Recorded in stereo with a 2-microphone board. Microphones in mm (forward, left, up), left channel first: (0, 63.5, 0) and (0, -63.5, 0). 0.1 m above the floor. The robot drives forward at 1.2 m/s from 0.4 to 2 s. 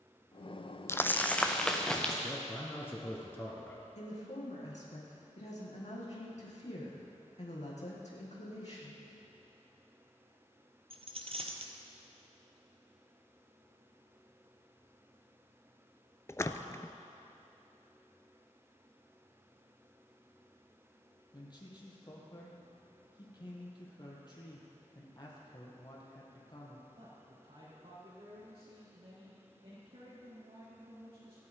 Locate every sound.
0.9 s crumpling: 20° left (ahead or behind), 0.5 m; by 2.1 s 5° left (ahead or behind), 1.8 m
2.2 s a man speaking: 20° left (ahead or behind), 1.6 m
4.0 s a woman speaking: 65° left (ahead or behind), 5 m
10.9 s a dropped coin: 50° right (ahead or behind), 1.2 m
16.3 s a splash: 25° left (ahead or behind), 0.5 m
21.3 s a man speaking: 35° left (ahead or behind), 3.5 m
27.0 s a man speaking: 50° right (ahead or behind), 3.5 m